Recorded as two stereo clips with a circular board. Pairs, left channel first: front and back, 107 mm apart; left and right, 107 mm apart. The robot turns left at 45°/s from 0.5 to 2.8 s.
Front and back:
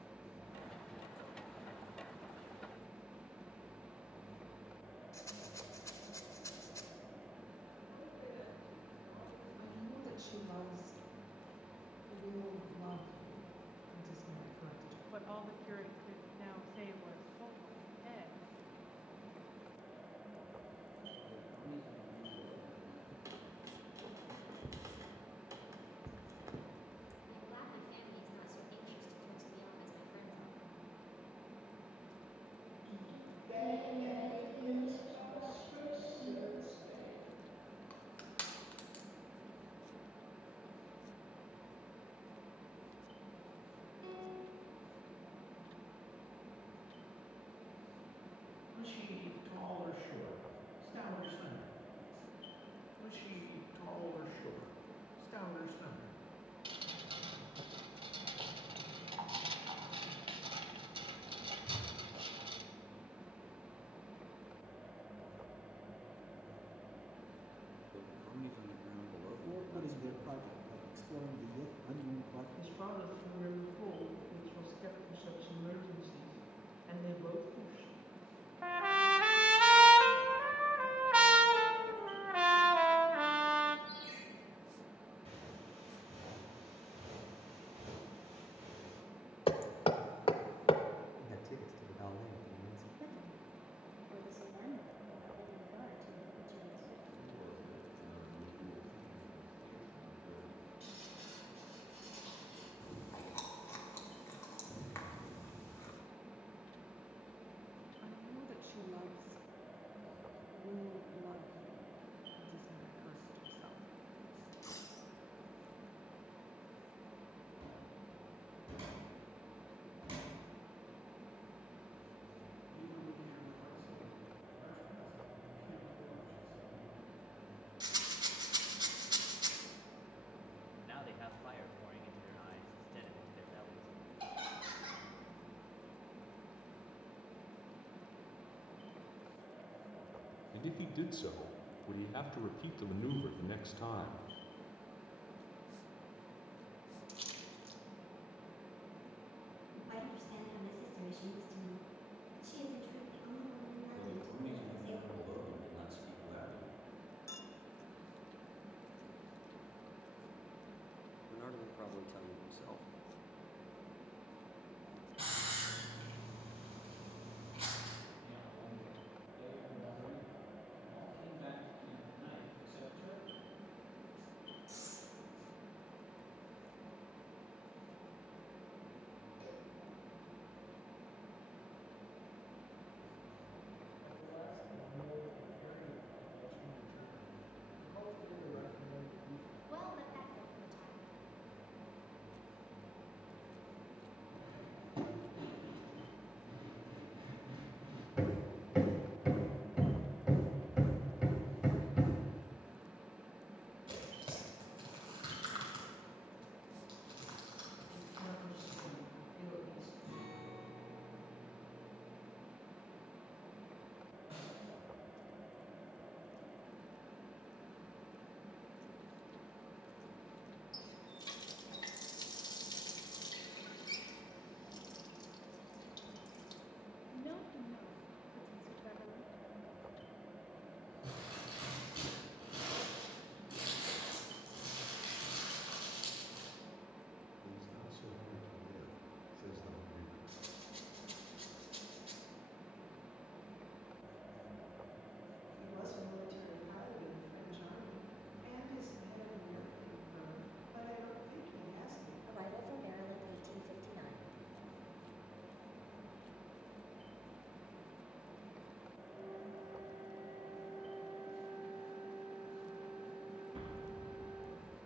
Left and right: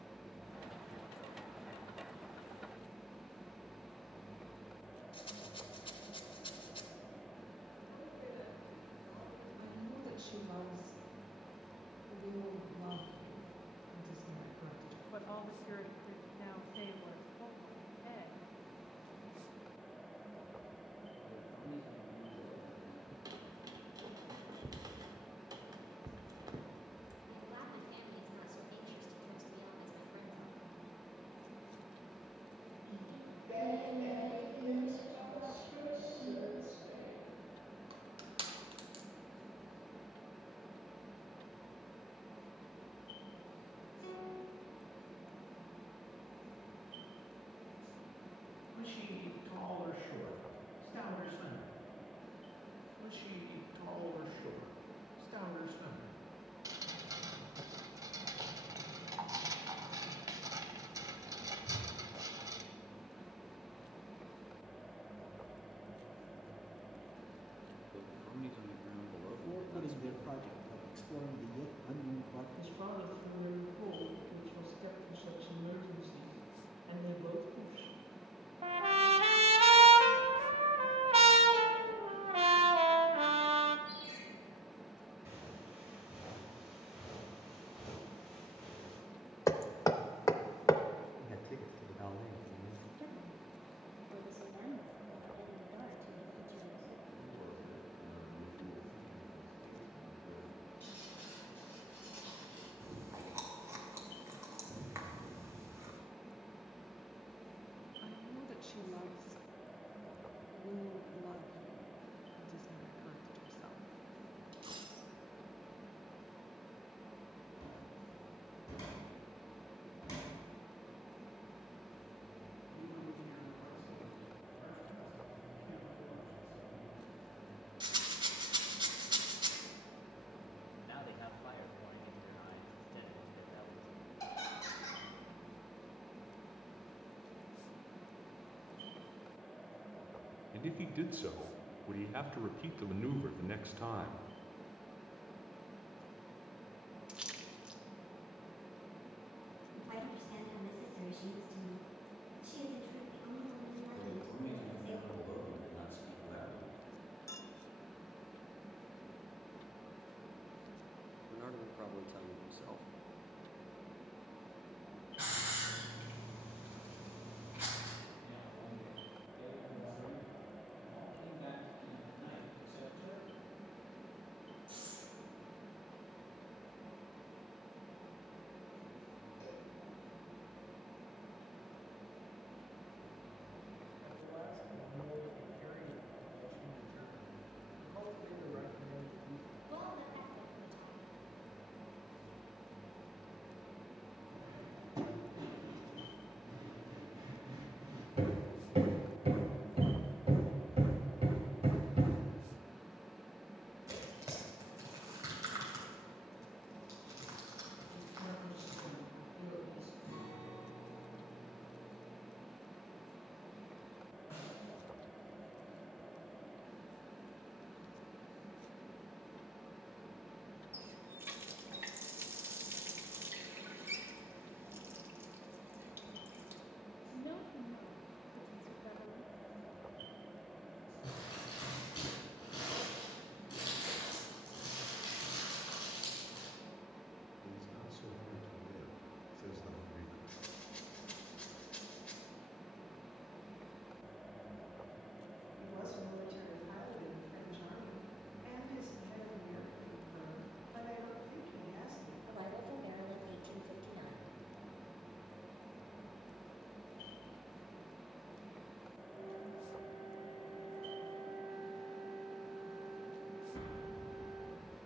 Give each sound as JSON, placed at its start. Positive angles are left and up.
{"t": 5.1, "sound": "a rattle", "azimuth_deg": 60, "distance_m": 1.0}
{"t": 7.9, "sound": "a woman speaking", "azimuth_deg": 160, "distance_m": 4.0}
{"t": 9.6, "sound": "a woman speaking", "azimuth_deg": -135, "distance_m": 2.5}
{"t": 15.1, "sound": "a woman speaking", "azimuth_deg": 110, "distance_m": 0.9}
{"t": 21.2, "sound": "a man speaking", "azimuth_deg": 145, "distance_m": 4.5}
{"t": 23.1, "sound": "a squeak", "azimuth_deg": -130, "distance_m": 1.0}
{"t": 27.3, "sound": "a woman speaking", "azimuth_deg": -55, "distance_m": 1.4}
{"t": 32.9, "sound": "singing", "azimuth_deg": -160, "distance_m": 3.0}
{"t": 37.9, "sound": "crushing", "azimuth_deg": -75, "distance_m": 1.2}
{"t": 44.0, "sound": "a piano", "azimuth_deg": 140, "distance_m": 1.3}
{"t": 48.7, "sound": "a man speaking", "azimuth_deg": 165, "distance_m": 5.0}
{"t": 53.0, "sound": "a man speaking", "azimuth_deg": -65, "distance_m": 2.0}
{"t": 56.6, "sound": "dripping", "azimuth_deg": -145, "distance_m": 0.7}
{"t": 61.6, "sound": "a whoosh", "azimuth_deg": -110, "distance_m": 1.9}
{"t": 67.9, "sound": "a man speaking", "azimuth_deg": -155, "distance_m": 0.7}
{"t": 69.3, "sound": "a man speaking", "azimuth_deg": 170, "distance_m": 0.9}
{"t": 72.6, "sound": "a woman speaking", "azimuth_deg": -105, "distance_m": 3.0}
{"t": 78.6, "sound": "a trumpet", "azimuth_deg": -100, "distance_m": 0.7}
{"t": 83.9, "sound": "a ringtone", "azimuth_deg": 135, "distance_m": 4.5}
{"t": 85.2, "sound": "footsteps", "azimuth_deg": -160, "distance_m": 4.0}
{"t": 89.5, "sound": "hammering", "azimuth_deg": 30, "distance_m": 0.6}
{"t": 91.2, "sound": "a man speaking", "azimuth_deg": 25, "distance_m": 1.3}
{"t": 93.0, "sound": "a woman speaking", "azimuth_deg": -140, "distance_m": 0.9}
{"t": 97.1, "sound": "a man speaking", "azimuth_deg": -155, "distance_m": 3.0}
{"t": 100.8, "sound": "dripping", "azimuth_deg": 160, "distance_m": 6.0}
{"t": 102.8, "sound": "chewing", "azimuth_deg": -50, "distance_m": 1.5}
{"t": 108.0, "sound": "a woman speaking", "azimuth_deg": 165, "distance_m": 0.6}
{"t": 114.5, "sound": "a dropped coin", "azimuth_deg": -60, "distance_m": 0.7}
{"t": 117.6, "sound": "a cupboard door", "azimuth_deg": 145, "distance_m": 5.0}
{"t": 122.7, "sound": "a man speaking", "azimuth_deg": 150, "distance_m": 5.5}
{"t": 127.8, "sound": "a rattle", "azimuth_deg": -135, "distance_m": 1.2}
{"t": 130.8, "sound": "a man speaking", "azimuth_deg": 95, "distance_m": 0.8}
{"t": 134.2, "sound": "laughter", "azimuth_deg": 145, "distance_m": 3.5}
{"t": 140.5, "sound": "a man speaking", "azimuth_deg": -20, "distance_m": 0.9}
{"t": 147.1, "sound": "a splash", "azimuth_deg": -170, "distance_m": 0.9}
{"t": 149.7, "sound": "a woman speaking", "azimuth_deg": -170, "distance_m": 5.0}
{"t": 153.9, "sound": "a man speaking", "azimuth_deg": 160, "distance_m": 3.5}
{"t": 157.3, "sound": "a clink", "azimuth_deg": 45, "distance_m": 0.5}
{"t": 161.3, "sound": "a man speaking", "azimuth_deg": -50, "distance_m": 0.6}
{"t": 165.2, "sound": "a hiss", "azimuth_deg": -165, "distance_m": 3.5}
{"t": 168.2, "sound": "a man speaking", "azimuth_deg": 155, "distance_m": 4.0}
{"t": 174.7, "sound": "breathing", "azimuth_deg": -125, "distance_m": 2.0}
{"t": 179.4, "sound": "a cowbell", "azimuth_deg": 150, "distance_m": 4.0}
{"t": 184.0, "sound": "a man speaking", "azimuth_deg": -35, "distance_m": 2.0}
{"t": 189.7, "sound": "a woman speaking", "azimuth_deg": -100, "distance_m": 2.5}
{"t": 194.3, "sound": "cutlery clinking", "azimuth_deg": -145, "distance_m": 2.5}
{"t": 198.2, "sound": "hammering", "azimuth_deg": -100, "distance_m": 1.9}
{"t": 203.9, "sound": "tearing paper", "azimuth_deg": -150, "distance_m": 2.5}
{"t": 207.8, "sound": "a woman speaking", "azimuth_deg": -95, "distance_m": 3.5}
{"t": 210.0, "sound": "a guitar", "azimuth_deg": 160, "distance_m": 4.5}
{"t": 214.3, "sound": "a snare drum", "azimuth_deg": 155, "distance_m": 5.5}
{"t": 220.7, "sound": "a running tap", "azimuth_deg": -30, "distance_m": 0.8}
{"t": 227.1, "sound": "a woman speaking", "azimuth_deg": 60, "distance_m": 1.0}
{"t": 231.0, "sound": "crumpling", "azimuth_deg": 140, "distance_m": 5.5}
{"t": 237.4, "sound": "a man speaking", "azimuth_deg": 175, "distance_m": 1.9}
{"t": 240.3, "sound": "a rattle", "azimuth_deg": 170, "distance_m": 1.5}
{"t": 245.6, "sound": "a woman speaking", "azimuth_deg": -170, "distance_m": 4.5}
{"t": 252.3, "sound": "a woman speaking", "azimuth_deg": -120, "distance_m": 1.9}
{"t": 259.1, "sound": "a flute", "azimuth_deg": -130, "distance_m": 2.5}
{"t": 263.6, "sound": "an explosion", "azimuth_deg": 145, "distance_m": 1.7}